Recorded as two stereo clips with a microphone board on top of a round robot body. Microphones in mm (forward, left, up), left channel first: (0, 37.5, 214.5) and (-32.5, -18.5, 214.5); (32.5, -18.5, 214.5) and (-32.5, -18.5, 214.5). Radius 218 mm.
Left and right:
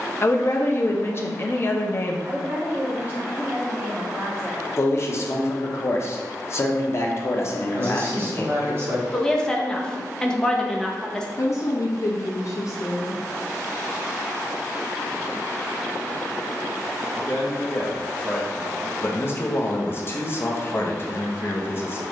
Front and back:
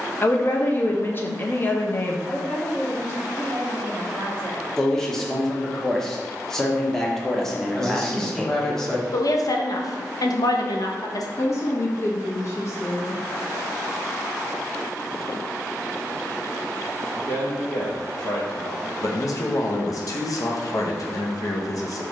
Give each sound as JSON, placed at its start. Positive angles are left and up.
{"t": 0.2, "sound": "a woman speaking", "azimuth_deg": 35, "distance_m": 0.9}
{"t": 2.3, "sound": "a woman speaking", "azimuth_deg": -60, "distance_m": 1.9}
{"t": 4.8, "sound": "a man speaking", "azimuth_deg": 80, "distance_m": 1.1}
{"t": 7.7, "sound": "a man speaking", "azimuth_deg": -80, "distance_m": 1.5}
{"t": 9.1, "sound": "a woman speaking", "azimuth_deg": -20, "distance_m": 0.8}
{"t": 11.4, "sound": "a woman speaking", "azimuth_deg": 35, "distance_m": 1.3}
{"t": 17.1, "sound": "a man speaking", "azimuth_deg": -25, "distance_m": 1.3}
{"t": 19.0, "sound": "a man speaking", "azimuth_deg": 10, "distance_m": 1.1}